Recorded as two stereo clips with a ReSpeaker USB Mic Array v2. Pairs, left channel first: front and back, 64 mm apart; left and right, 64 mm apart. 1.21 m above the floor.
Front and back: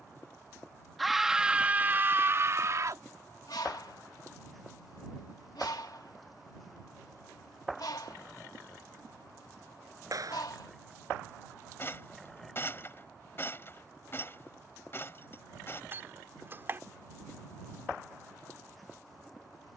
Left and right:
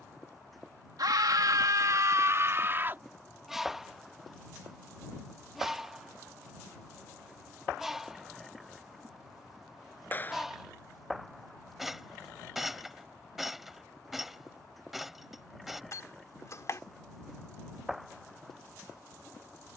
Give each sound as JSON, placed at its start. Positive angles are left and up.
{"t": 1.0, "sound": "a scream", "azimuth_deg": -90}
{"t": 3.5, "sound": "a bird", "azimuth_deg": -5}
{"t": 10.1, "sound": "a clap", "azimuth_deg": 150}
{"t": 11.8, "sound": "a rattle", "azimuth_deg": -5}
{"t": 15.9, "sound": "a door slam", "azimuth_deg": 125}